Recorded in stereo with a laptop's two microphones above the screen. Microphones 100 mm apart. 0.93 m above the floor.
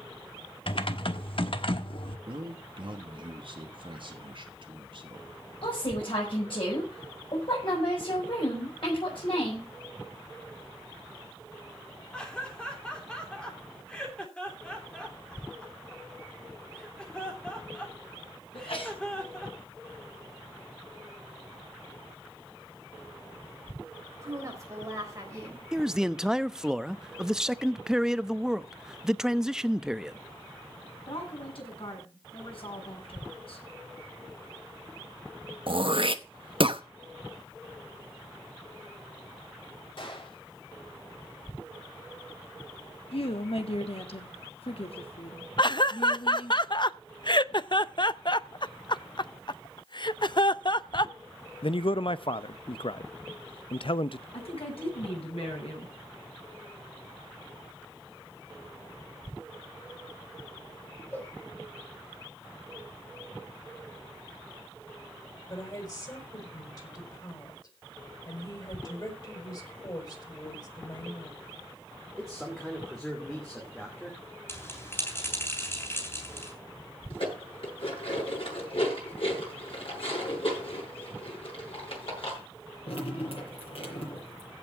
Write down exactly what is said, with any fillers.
Well done, you so fascination to himself. I'll see what I can do. What number is your room, and what name? Grown-ups will laugh at you. Here is the entire flora of the second period of the world, the transition period. But I'll go into the garden and resolve afterwards. You, my dear Danton, forgive your freedom. Merely... Then you go to my father, he cried, and tell him to... I think I did mean to marry him. But I had suffered him to depart, and he had directed his course towards the mainland. It's some kind of preserved meat, said the doctor.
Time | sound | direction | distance
0.7 | typing on a keyboard | 60° left (ahead or behind) | 1.1 m
2.3 | a man speaking | 55° right (ahead or behind) | 1.2 m
5.6 | a woman speaking | 60° left (ahead or behind) | 6 m
12.1 | laughter | 10° left (ahead or behind) | 3 m
18.5 | a sneeze | 65° left (ahead or behind) | 6 m
24.2 | a woman speaking | 30° right (ahead or behind) | 3.5 m
25.7 | a man speaking | 5° right (ahead or behind) | 0.8 m
31.1 | a woman speaking | 60° left (ahead or behind) | 7 m
35.7 | throat clearing | 60° right (ahead or behind) | 0.8 m
40.0 | a gunshot | 60° left (ahead or behind) | 3 m
43.1 | a woman speaking | 70° left (ahead or behind) | 1.4 m
45.6 | laughter | 50° left (ahead or behind) | 0.6 m
51.6 | a man speaking | 60° left (ahead or behind) | 0.5 m
54.3 | a woman speaking | 70° left (ahead or behind) | 7.5 m
61.1 | a cowbell | 20° left (ahead or behind) | 2.5 m
65.5 | a woman speaking | 40° left (ahead or behind) | 6 m
72.2 | a man speaking | centre (ahead or behind) | 2.5 m
74.5 | a bell | 25° left (ahead or behind) | 3 m
77.1 | dishes clattering | 65° left (ahead or behind) | 8.5 m
82.9 | dripping | 65° left (ahead or behind) | 7.5 m